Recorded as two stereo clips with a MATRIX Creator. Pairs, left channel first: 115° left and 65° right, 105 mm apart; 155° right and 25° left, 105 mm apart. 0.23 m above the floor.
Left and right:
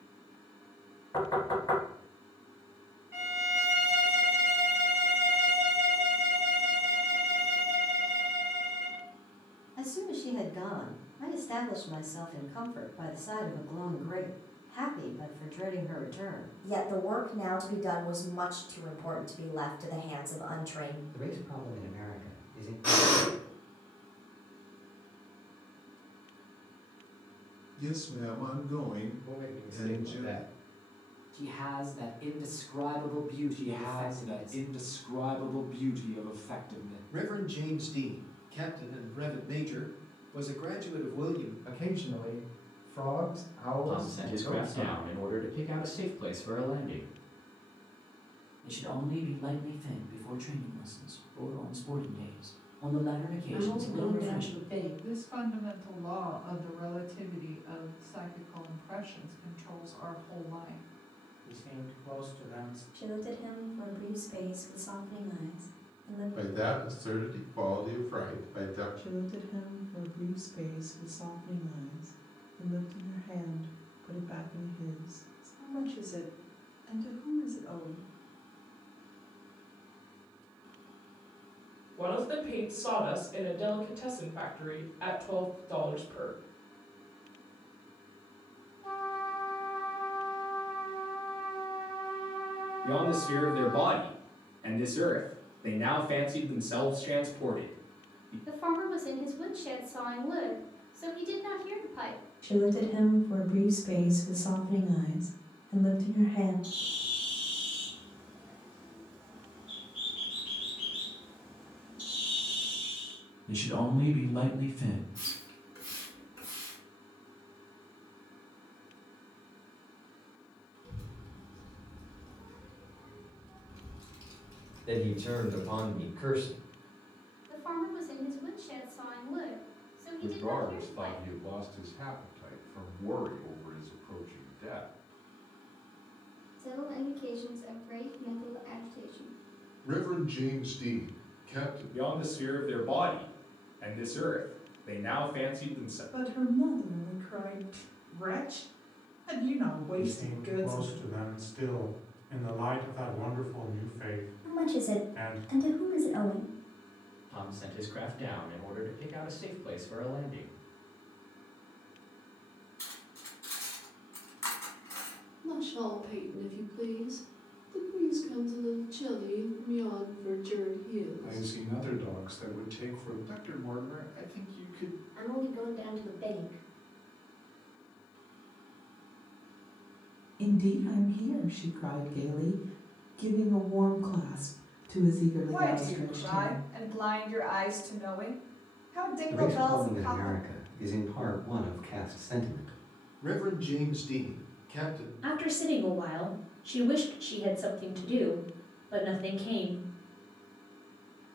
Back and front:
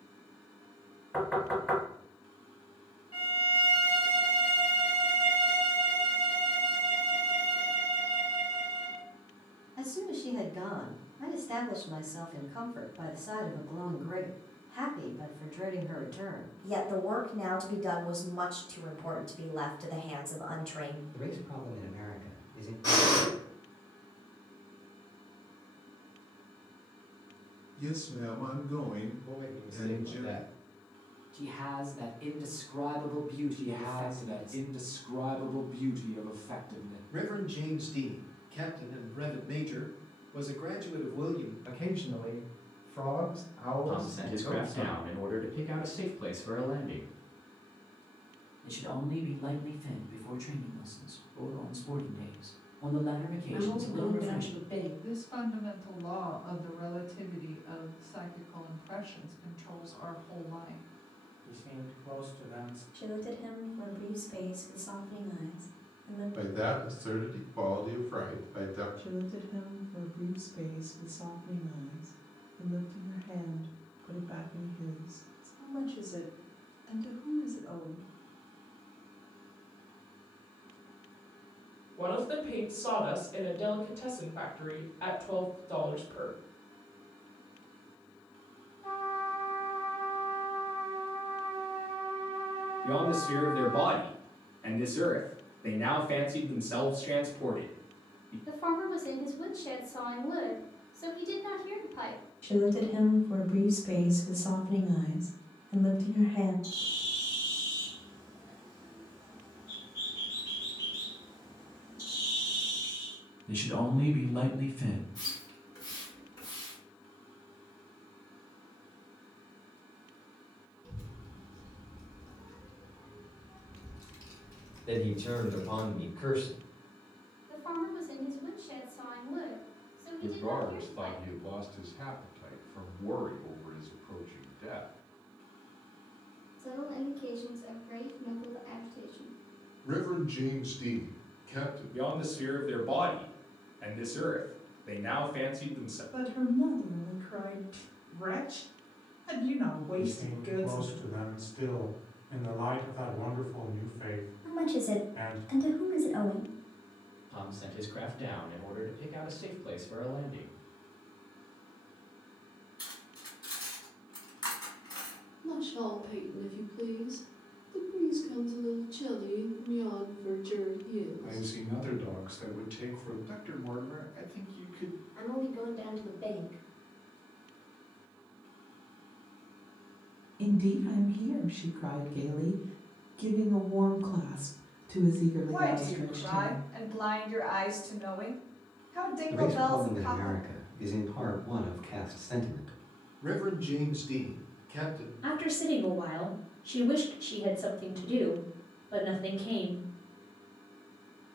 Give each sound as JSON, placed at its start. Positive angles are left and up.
{"t": 1.1, "sound": "knocking", "azimuth_deg": 115, "distance_m": 1.3}
{"t": 3.1, "sound": "a violin", "azimuth_deg": -130, "distance_m": 1.2}
{"t": 9.8, "sound": "a woman speaking", "azimuth_deg": 70, "distance_m": 1.0}
{"t": 16.6, "sound": "a woman speaking", "azimuth_deg": 125, "distance_m": 1.1}
{"t": 21.1, "sound": "a man speaking", "azimuth_deg": -120, "distance_m": 1.5}
{"t": 22.8, "sound": "breathing", "azimuth_deg": -130, "distance_m": 2.0}
{"t": 27.8, "sound": "a man speaking", "azimuth_deg": 150, "distance_m": 1.2}
{"t": 29.2, "sound": "a man speaking", "azimuth_deg": -135, "distance_m": 1.4}
{"t": 31.3, "sound": "a man speaking", "azimuth_deg": -45, "distance_m": 1.3}
{"t": 33.5, "sound": "a man speaking", "azimuth_deg": 5, "distance_m": 1.2}
{"t": 37.1, "sound": "a man speaking", "azimuth_deg": -55, "distance_m": 1.4}
{"t": 41.6, "sound": "a man speaking", "azimuth_deg": 135, "distance_m": 1.1}
{"t": 43.9, "sound": "a man speaking", "azimuth_deg": 155, "distance_m": 1.2}
{"t": 48.6, "sound": "a man speaking", "azimuth_deg": -140, "distance_m": 1.3}
{"t": 53.5, "sound": "a woman speaking", "azimuth_deg": 170, "distance_m": 1.6}
{"t": 55.0, "sound": "a woman speaking", "azimuth_deg": -125, "distance_m": 1.8}
{"t": 61.5, "sound": "a man speaking", "azimuth_deg": 45, "distance_m": 1.1}
{"t": 62.9, "sound": "a woman speaking", "azimuth_deg": -110, "distance_m": 1.0}
{"t": 66.3, "sound": "a man speaking", "azimuth_deg": -50, "distance_m": 1.5}
{"t": 69.0, "sound": "a woman speaking", "azimuth_deg": 15, "distance_m": 1.1}
{"t": 75.6, "sound": "a woman speaking", "azimuth_deg": -170, "distance_m": 1.3}
{"t": 82.0, "sound": "a woman speaking", "azimuth_deg": -130, "distance_m": 1.6}
{"t": 88.8, "sound": "a trumpet", "azimuth_deg": 130, "distance_m": 1.0}
{"t": 92.8, "sound": "a man speaking", "azimuth_deg": -90, "distance_m": 1.6}
{"t": 98.5, "sound": "a woman speaking", "azimuth_deg": -140, "distance_m": 1.1}
{"t": 102.4, "sound": "a woman speaking", "azimuth_deg": 140, "distance_m": 1.4}
{"t": 106.6, "sound": "a bird", "azimuth_deg": 0, "distance_m": 1.0}
{"t": 113.5, "sound": "a man speaking", "azimuth_deg": 145, "distance_m": 1.4}
{"t": 115.2, "sound": "a splash", "azimuth_deg": -115, "distance_m": 1.8}
{"t": 120.8, "sound": "a child speaking", "azimuth_deg": 155, "distance_m": 1.0}
{"t": 124.9, "sound": "a man speaking", "azimuth_deg": -120, "distance_m": 1.6}
{"t": 127.5, "sound": "a woman speaking", "azimuth_deg": -130, "distance_m": 1.9}
{"t": 130.2, "sound": "a man speaking", "azimuth_deg": -85, "distance_m": 1.5}
{"t": 136.6, "sound": "a woman speaking", "azimuth_deg": -25, "distance_m": 1.2}
{"t": 139.8, "sound": "a man speaking", "azimuth_deg": -130, "distance_m": 1.1}
{"t": 141.9, "sound": "a man speaking", "azimuth_deg": 105, "distance_m": 0.9}
{"t": 146.1, "sound": "a woman speaking", "azimuth_deg": -125, "distance_m": 1.7}
{"t": 150.0, "sound": "a man speaking", "azimuth_deg": -135, "distance_m": 1.9}
{"t": 154.4, "sound": "a woman speaking", "azimuth_deg": 135, "distance_m": 1.1}
{"t": 157.3, "sound": "a man speaking", "azimuth_deg": -160, "distance_m": 1.4}
{"t": 162.8, "sound": "cutlery clinking", "azimuth_deg": 170, "distance_m": 1.1}
{"t": 165.4, "sound": "a woman speaking", "azimuth_deg": -160, "distance_m": 1.3}
{"t": 171.2, "sound": "a man speaking", "azimuth_deg": -50, "distance_m": 1.8}
{"t": 173.3, "sound": "a man speaking", "azimuth_deg": -90, "distance_m": 1.6}
{"t": 175.2, "sound": "a woman speaking", "azimuth_deg": -130, "distance_m": 1.1}
{"t": 180.4, "sound": "a woman speaking", "azimuth_deg": 70, "distance_m": 1.0}
{"t": 185.5, "sound": "a woman speaking", "azimuth_deg": -95, "distance_m": 1.0}
{"t": 189.3, "sound": "a man speaking", "azimuth_deg": -90, "distance_m": 1.2}
{"t": 193.2, "sound": "a man speaking", "azimuth_deg": 50, "distance_m": 1.0}
{"t": 195.2, "sound": "a woman speaking", "azimuth_deg": -155, "distance_m": 1.0}